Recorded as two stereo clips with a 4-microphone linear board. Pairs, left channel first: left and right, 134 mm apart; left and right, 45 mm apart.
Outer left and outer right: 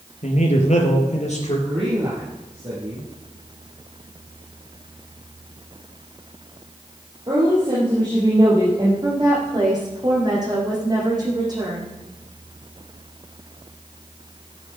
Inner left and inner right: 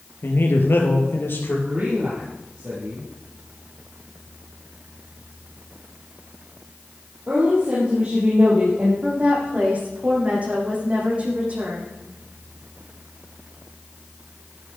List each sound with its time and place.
0.2 s a man speaking: 60° left (ahead or behind), 3.5 m
1.7 s a man speaking: 45° right (ahead or behind), 5.5 m
7.3 s a woman speaking: 35° right (ahead or behind), 5 m
9.0 s a woman speaking: 30° right (ahead or behind), 9 m